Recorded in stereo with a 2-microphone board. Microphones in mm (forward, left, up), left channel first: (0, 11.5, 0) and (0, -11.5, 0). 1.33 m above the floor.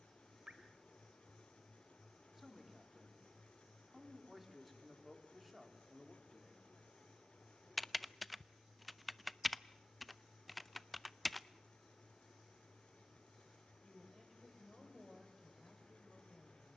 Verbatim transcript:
Tell me, Captain, how many oysters can a boat fish up in a workday? You will enter no more till after you obey.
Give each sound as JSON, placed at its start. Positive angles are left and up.
{"t": 0.5, "sound": "dripping", "side_deg": -35, "distance_m": 2.5}
{"t": 2.3, "sound": "a man speaking", "side_deg": 0, "distance_m": 3.5}
{"t": 7.8, "sound": "typing on a keyboard", "side_deg": 0, "distance_m": 0.5}
{"t": 13.8, "sound": "a woman speaking", "side_deg": 10, "distance_m": 6.0}